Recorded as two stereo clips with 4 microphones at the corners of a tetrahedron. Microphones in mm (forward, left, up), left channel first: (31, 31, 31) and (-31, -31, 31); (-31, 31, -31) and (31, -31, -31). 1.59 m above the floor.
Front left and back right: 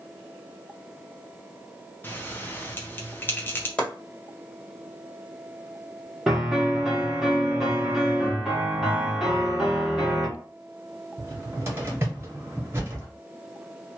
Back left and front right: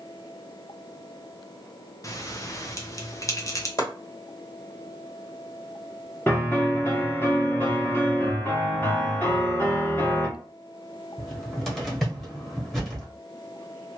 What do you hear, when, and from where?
2.0 s a bell: 100° left, 0.7 m
3.8 s chopping: 110° left, 1.7 m
6.3 s a piano: 145° left, 1.1 m
11.2 s a cupboard door: 140° right, 1.0 m